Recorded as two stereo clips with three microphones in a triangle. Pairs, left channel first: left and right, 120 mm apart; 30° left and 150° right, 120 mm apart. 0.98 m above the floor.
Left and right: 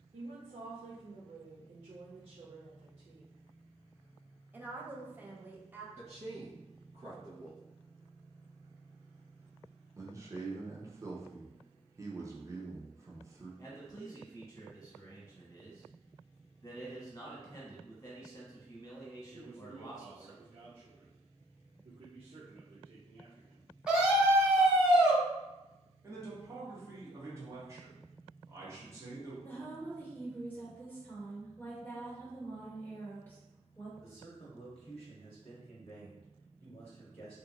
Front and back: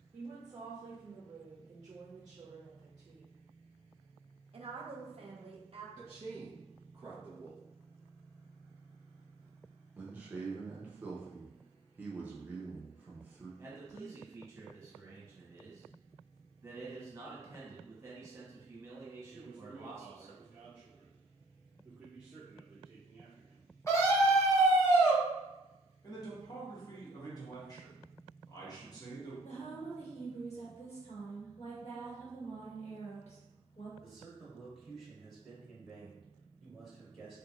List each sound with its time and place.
0.1 s a woman speaking: 95° right, 0.6 m
4.5 s a woman speaking: 160° right, 0.6 m
6.0 s a man speaking: 95° right, 1.3 m
10.0 s a man speaking: 95° right, 0.6 m
13.6 s a man speaking: 150° left, 1.0 m
19.3 s a man speaking: 70° right, 0.6 m
23.9 s a scream: 15° right, 0.9 m
26.0 s a man speaking: 25° right, 1.0 m
29.4 s a woman speaking: 15° left, 1.1 m
34.0 s a man speaking: 125° left, 0.8 m